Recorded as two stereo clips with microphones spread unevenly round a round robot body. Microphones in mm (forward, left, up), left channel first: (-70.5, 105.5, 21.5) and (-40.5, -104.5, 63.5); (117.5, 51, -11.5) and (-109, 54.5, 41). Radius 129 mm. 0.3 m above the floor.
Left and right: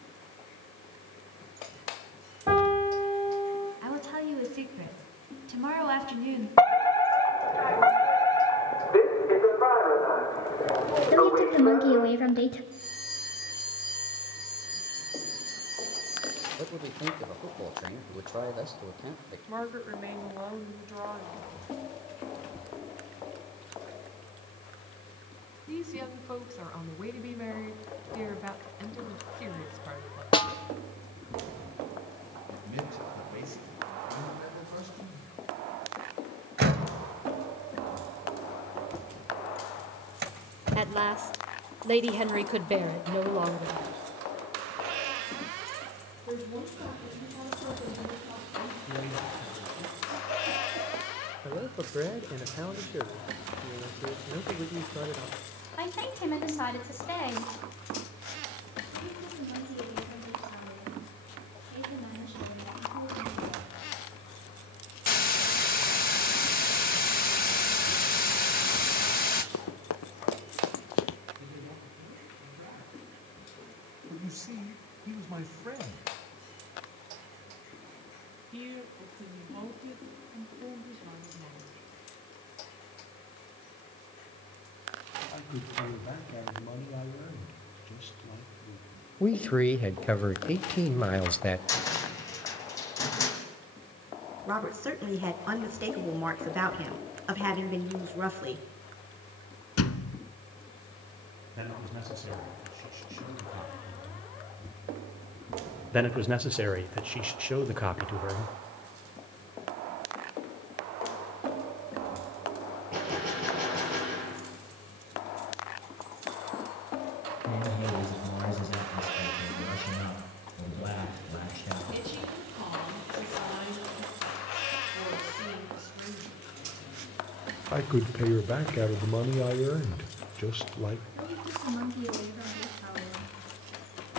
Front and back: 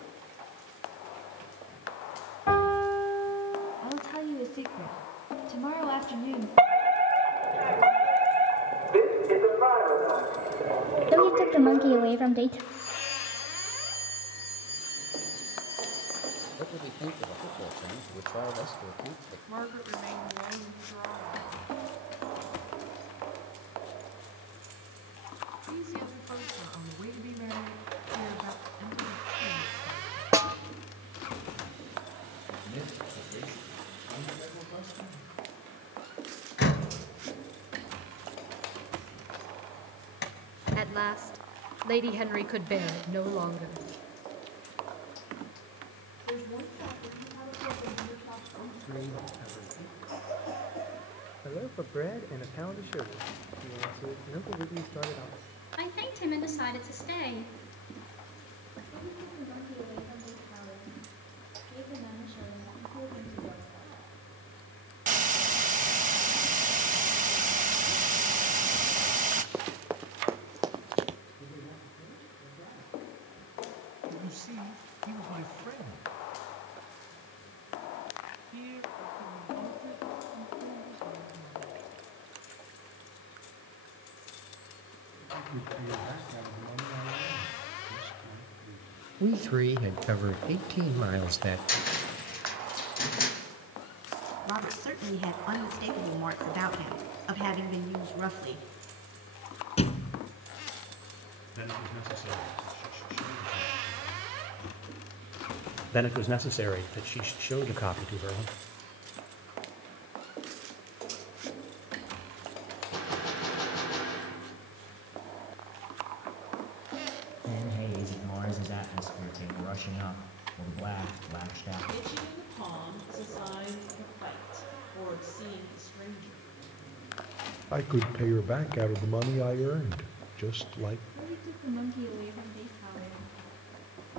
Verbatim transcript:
I will tell you a secret. Tomorrow afternoon... So he took the monkey away from Beethoven. What would we think if a football trainer would try this to account for the... Margaret remained alone in the drawing room. These young folks are on the way to be married. They're about to enter the period party. At last, Lady Henry could bear it no longer. A loaf of bread and a pound of sugar, he answered, and Uncle Wiggily started off. I thanked him and decided to stay. You see, he was my friend. Here, the king bolted and pulled his right hand. I could pay back out of money I earned, just like this. We three had covered eighteen miles that day. Robert certainly had unmistakable marks about him of having been used roughly. Then it was necessary Then it was necessary that she should show the copy to her. Thin haze of Mars's atmosphere came rushing up, a blast lashed out. Itching in the palm is a sign of offense, or of seeing a stranger. I could pay her back out of the money I earned, just like... So he took the monkey away from Victoria.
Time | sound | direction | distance
2.5 | a piano | 5° right | 9.5 m
3.8 | a woman speaking | 65° right | 2.5 m
6.6 | a fire alarm | 125° left | 2 m
11.1 | a woman speaking | 90° left | 1.5 m
12.7 | a bell | 5° left | 5.5 m
16.6 | a man speaking | 10° right | 1.5 m
19.5 | a woman speaking | 165° right | 2.5 m
25.7 | a woman speaking | 170° right | 3.5 m
30.3 | a snare drum | 90° left | 1.5 m
32.5 | a man speaking | 65° right | 10 m
36.6 | a door slam | 35° right | 1.4 m
40.8 | a woman speaking | 140° right | 1.2 m
46.3 | a woman speaking | 5° right | 7 m
48.6 | a man speaking | 25° left | 4 m
50.1 | a cough | 20° right | 3 m
51.4 | a man speaking | 10° left | 1.4 m
55.8 | a woman speaking | 25° left | 2.5 m
58.9 | a woman speaking | 85° right | 10 m
65.1 | a hiss | 120° left | 2 m
69.5 | running footsteps | 95° left | 1.7 m
71.4 | a man speaking | 70° right | 7.5 m
74.1 | a man speaking | 165° right | 1.8 m
78.5 | a woman speaking | 145° right | 4 m
85.3 | a man speaking | 145° left | 2.5 m
89.2 | a man speaking | 170° left | 1.3 m
91.7 | a cupboard door | 30° left | 3 m
94.5 | a woman speaking | 165° right | 4 m
99.8 | a thud | 65° left | 0.6 m
101.5 | a man speaking | straight ahead | 3 m
105.9 | a man speaking | 20° left | 0.9 m
112.9 | a gunshot | 25° right | 8.5 m
117.5 | a man speaking | 65° left | 3.5 m
121.9 | a woman speaking | 50° right | 7.5 m
127.7 | a man speaking | 45° left | 1.1 m
131.2 | a woman speaking | 110° right | 3.5 m